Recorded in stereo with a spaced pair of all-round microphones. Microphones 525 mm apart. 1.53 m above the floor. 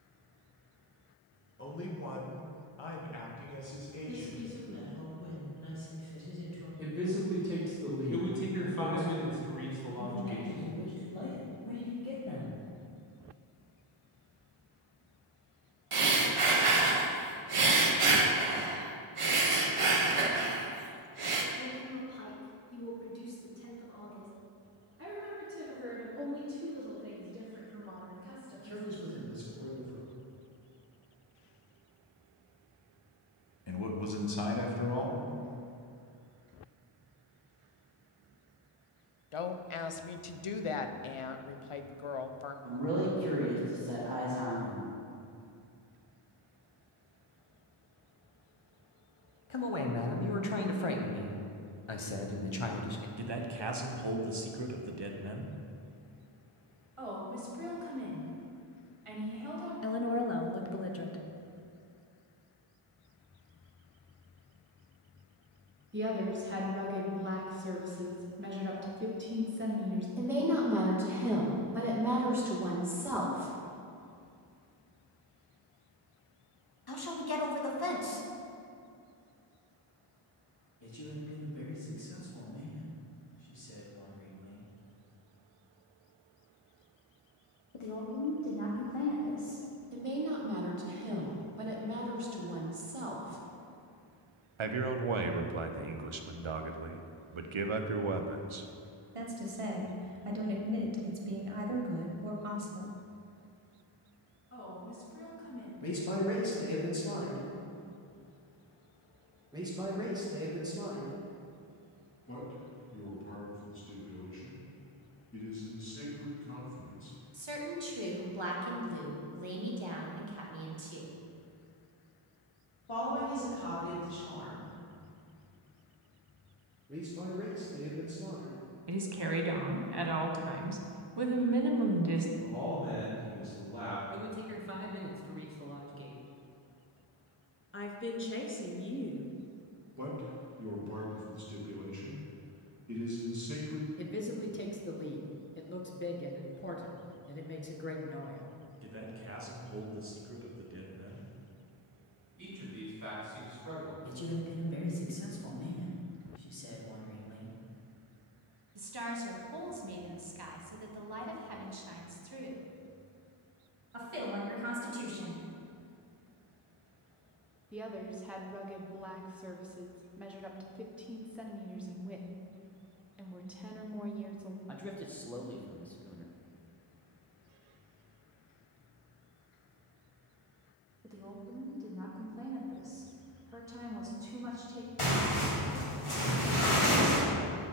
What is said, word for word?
Only one. I'm acting as his agent. This piece of metal, when nicely fitted into a... It visibly takes the lead. It would take your five minutes to reach the loft gate. Where did you get them? Inside after all? Don't ask me to do that, Aunt, replied the girl firmly. I'm really curious to set eyes on him. Come away, madam. You were trying to frighten me, I said in the childish. Did that castle hold the secret of the dead men? Oh, Miss Brill, come in. And he held out. Eleanor alone looked belligerent. The others had rugged black surfaces, measured up to fifteen centimeters. It may not matter to him, but it matters to oneself. How shall we get over the fence? Yet you have been a very successful man, she said wonderingly. The old woman did not complain of this. It may not matter to him, but it matters to oneself. Have your own way, replied the Englishman doggedly, but give up your weapons. That's to say, I don't admit its being either good or possible. Oh, Miss Brill, come in. Race by race, they have been slaughtered. Race by race, they have been slaughtered. But your powerful stipulation, it is in sacred confidence. Certain true black and blue lay me down and cut me in two. Following is a copy of the charm. Race by race, they have been slaughtered. It is carried on at all times with a minimum distance. All men is allowed. It would take her five minutes to reach the lodge gate. I've been chasing you. But your part of the stipulation, it is in sacred. It visibly takes the lead. It looks big and important, and it makes a great noise. Did that castle hold the secret of the dead men? Each of these facts seems struggling. But you have been a very successful man, she said wonderingly. The stars are holes made in the sky so that the light of heaven shines through. A fiddle on your constitution. The others had rugged black surfaces, measured up to fifteen centimeters in width, and were ten or more years old. I drifted slowly from the schooner. But the old woman did not complain of this. Her time was too much taken.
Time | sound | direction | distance
1.6 | a man speaking | 20° left (ahead or behind) | 1.0 m
4.1 | a woman speaking | 30° left (ahead or behind) | 1.5 m
6.8 | a man speaking | 5° right (ahead or behind) | 1.8 m
8.1 | a man speaking | 40° left (ahead or behind) | 1.4 m
10.0 | a man speaking | 65° left (ahead or behind) | 1.0 m
15.9 | breathing | 75° right (ahead or behind) | 0.7 m
21.5 | a woman speaking | 30° left (ahead or behind) | 1.5 m
25.0 | a woman speaking | 25° right (ahead or behind) | 1.0 m
28.5 | a man speaking | 55° right (ahead or behind) | 1.4 m
33.7 | a man speaking | 50° left (ahead or behind) | 0.8 m
39.3 | a woman speaking | 70° left (ahead or behind) | 0.5 m
42.6 | a man speaking | 50° right (ahead or behind) | 1.1 m
49.5 | a man speaking | 60° left (ahead or behind) | 0.8 m
53.2 | a man speaking | 50° right (ahead or behind) | 0.7 m
57.0 | a woman speaking | 70° right (ahead or behind) | 1.5 m
59.8 | a woman speaking | 30° left (ahead or behind) | 0.6 m
65.9 | a woman speaking | 20° right (ahead or behind) | 1.2 m
70.2 | a woman speaking | 5° right (ahead or behind) | 1.3 m
76.9 | a woman speaking | 45° left (ahead or behind) | 0.9 m
80.8 | a man speaking | 55° left (ahead or behind) | 2.5 m
87.7 | a woman speaking | 65° left (ahead or behind) | 0.8 m
89.9 | a woman speaking | 75° right (ahead or behind) | 1.0 m
94.6 | a man speaking | 65° right (ahead or behind) | 0.6 m
99.2 | a woman speaking | 85° right | 0.9 m
104.5 | a woman speaking | 25° left (ahead or behind) | 2 m
105.8 | a man speaking | 55° left (ahead or behind) | 1.1 m
109.5 | a man speaking | 10° right (ahead or behind) | 1.3 m
112.3 | a man speaking | 25° left (ahead or behind) | 2 m
117.3 | a woman speaking | 55° right (ahead or behind) | 1.0 m
122.9 | a woman speaking | 70° left (ahead or behind) | 1.2 m
126.9 | a man speaking | 15° right (ahead or behind) | 1.1 m
128.9 | a woman speaking | 50° right (ahead or behind) | 0.7 m
132.4 | a man speaking | 55° left (ahead or behind) | 1.2 m
134.1 | a man speaking | 25° right (ahead or behind) | 1.0 m
137.7 | a woman speaking | 25° left (ahead or behind) | 0.7 m
140.0 | a man speaking | 35° right (ahead or behind) | 1.4 m
144.0 | a man speaking | 20° left (ahead or behind) | 0.7 m
148.8 | a man speaking | 25° right (ahead or behind) | 0.9 m
152.4 | a man speaking | 35° right (ahead or behind) | 2 m
154.0 | a man speaking | 60° left (ahead or behind) | 1.3 m
158.8 | a woman speaking | 50° right (ahead or behind) | 0.8 m
163.9 | a woman speaking | 65° right (ahead or behind) | 1.1 m
167.7 | a woman speaking | centre (ahead or behind) | 0.6 m
174.7 | a man speaking | 5° left (ahead or behind) | 0.7 m
181.0 | a woman speaking | 5° right (ahead or behind) | 1.3 m
185.0 | tearing paper | 70° left (ahead or behind) | 1.4 m